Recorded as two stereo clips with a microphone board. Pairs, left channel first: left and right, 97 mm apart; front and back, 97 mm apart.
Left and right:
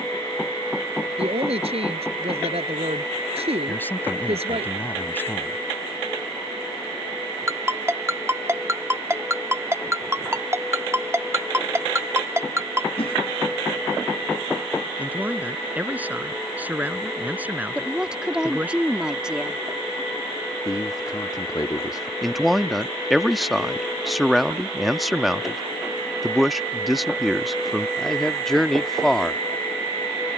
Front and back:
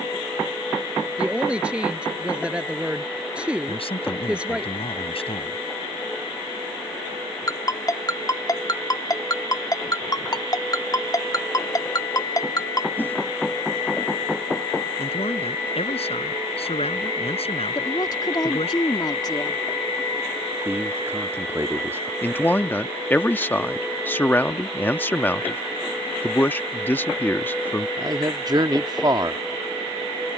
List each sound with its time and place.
1.2 s a woman speaking: 100° right
3.7 s a man speaking: 20° left
7.5 s a ringtone: 35° right
13.0 s a whoosh: 70° left
15.0 s a man speaking: 15° right
17.8 s a woman speaking: 10° right
20.6 s a man speaking: 120° left
22.2 s a man speaking: straight ahead
28.0 s a man speaking: 175° left